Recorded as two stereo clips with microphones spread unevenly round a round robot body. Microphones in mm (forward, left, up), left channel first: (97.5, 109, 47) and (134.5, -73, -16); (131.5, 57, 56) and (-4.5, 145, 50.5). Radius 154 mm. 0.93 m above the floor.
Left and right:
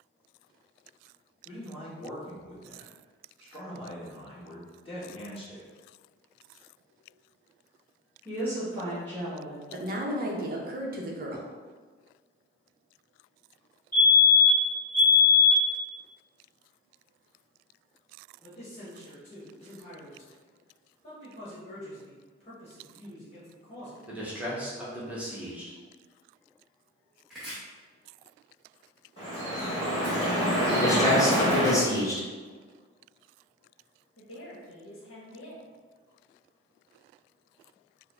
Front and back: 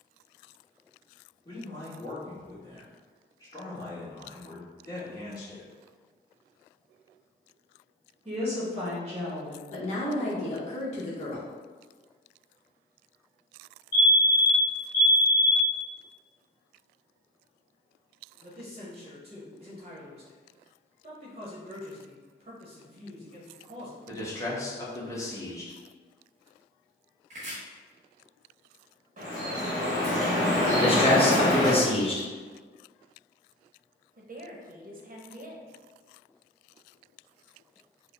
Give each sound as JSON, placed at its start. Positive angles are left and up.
{"t": 1.4, "sound": "a man speaking", "azimuth_deg": 30, "distance_m": 1.5}
{"t": 8.2, "sound": "a woman speaking", "azimuth_deg": -165, "distance_m": 1.1}
{"t": 9.7, "sound": "a woman speaking", "azimuth_deg": -85, "distance_m": 0.6}
{"t": 13.9, "sound": "a fire alarm", "azimuth_deg": -5, "distance_m": 1.7}
{"t": 18.4, "sound": "a man speaking", "azimuth_deg": 175, "distance_m": 1.1}
{"t": 24.1, "sound": "a man speaking", "azimuth_deg": -85, "distance_m": 0.9}
{"t": 27.3, "sound": "chopping", "azimuth_deg": -160, "distance_m": 0.6}
{"t": 29.2, "sound": "dripping", "azimuth_deg": 180, "distance_m": 1.0}
{"t": 30.7, "sound": "a man speaking", "azimuth_deg": 15, "distance_m": 1.4}
{"t": 34.2, "sound": "a woman speaking", "azimuth_deg": 130, "distance_m": 0.8}